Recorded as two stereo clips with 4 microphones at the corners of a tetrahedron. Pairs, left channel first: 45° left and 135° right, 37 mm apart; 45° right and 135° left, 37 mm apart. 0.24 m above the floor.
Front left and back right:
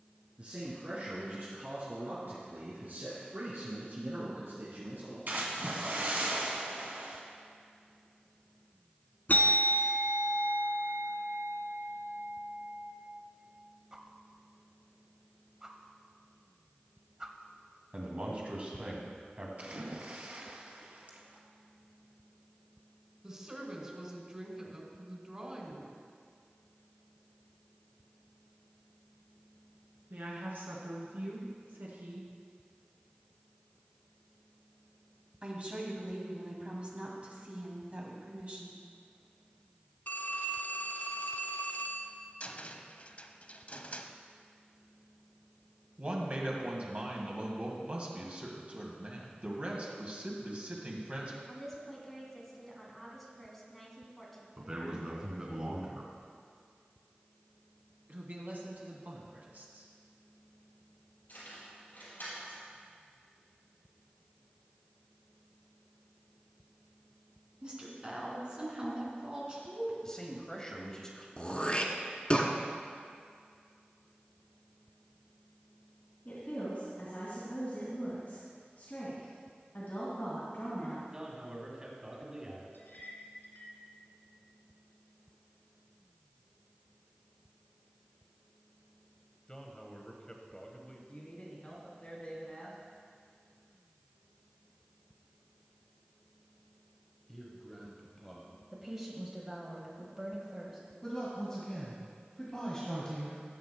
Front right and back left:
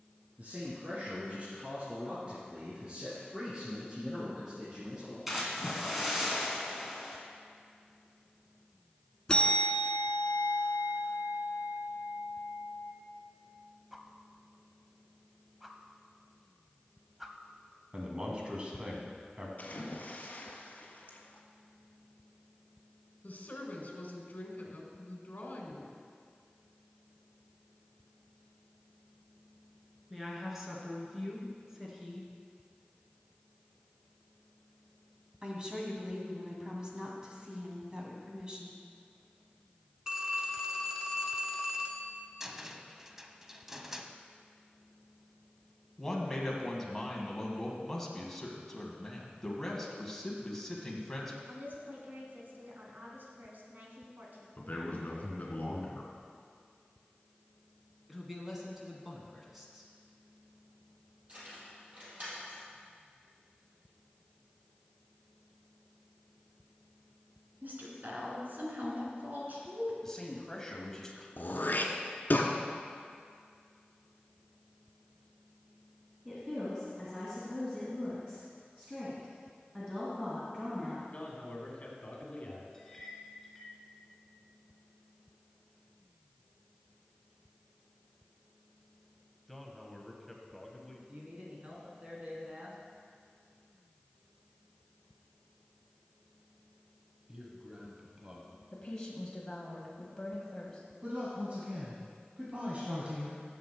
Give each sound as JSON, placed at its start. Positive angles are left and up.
{"t": 0.4, "sound": "a man speaking", "azimuth_deg": 175, "distance_m": 3.0}
{"t": 5.3, "sound": "a splash", "azimuth_deg": -145, "distance_m": 2.0}
{"t": 9.3, "sound": "a bell", "azimuth_deg": 25, "distance_m": 1.3}
{"t": 13.9, "sound": "a whoosh", "azimuth_deg": -155, "distance_m": 0.9}
{"t": 17.9, "sound": "a man speaking", "azimuth_deg": -175, "distance_m": 2.0}
{"t": 19.6, "sound": "a splash", "azimuth_deg": -90, "distance_m": 1.4}
{"t": 23.2, "sound": "a woman speaking", "azimuth_deg": -70, "distance_m": 2.0}
{"t": 30.1, "sound": "a woman speaking", "azimuth_deg": -145, "distance_m": 2.5}
{"t": 35.4, "sound": "a woman speaking", "azimuth_deg": -170, "distance_m": 2.0}
{"t": 40.1, "sound": "a phone ringing", "azimuth_deg": 65, "distance_m": 1.3}
{"t": 42.4, "sound": "a cupboard door", "azimuth_deg": 65, "distance_m": 0.6}
{"t": 46.0, "sound": "a man speaking", "azimuth_deg": -120, "distance_m": 1.9}
{"t": 51.5, "sound": "a woman speaking", "azimuth_deg": 130, "distance_m": 2.5}
{"t": 54.6, "sound": "a man speaking", "azimuth_deg": -80, "distance_m": 3.0}
{"t": 58.1, "sound": "a man speaking", "azimuth_deg": -140, "distance_m": 2.0}
{"t": 61.3, "sound": "keys jangling", "azimuth_deg": 80, "distance_m": 5.0}
{"t": 67.6, "sound": "a woman speaking", "azimuth_deg": 160, "distance_m": 3.0}
{"t": 70.0, "sound": "a man speaking", "azimuth_deg": 5, "distance_m": 1.6}
{"t": 71.4, "sound": "throat clearing", "azimuth_deg": -15, "distance_m": 1.1}
{"t": 76.2, "sound": "a woman speaking", "azimuth_deg": 70, "distance_m": 2.5}
{"t": 81.1, "sound": "a man speaking", "azimuth_deg": -75, "distance_m": 2.0}
{"t": 82.7, "sound": "a clink", "azimuth_deg": 35, "distance_m": 2.5}
{"t": 89.5, "sound": "a man speaking", "azimuth_deg": 30, "distance_m": 1.0}
{"t": 91.1, "sound": "a man speaking", "azimuth_deg": 100, "distance_m": 2.5}
{"t": 97.3, "sound": "a man speaking", "azimuth_deg": 125, "distance_m": 1.4}
{"t": 98.7, "sound": "a woman speaking", "azimuth_deg": -95, "distance_m": 1.6}
{"t": 101.0, "sound": "a man speaking", "azimuth_deg": 110, "distance_m": 1.8}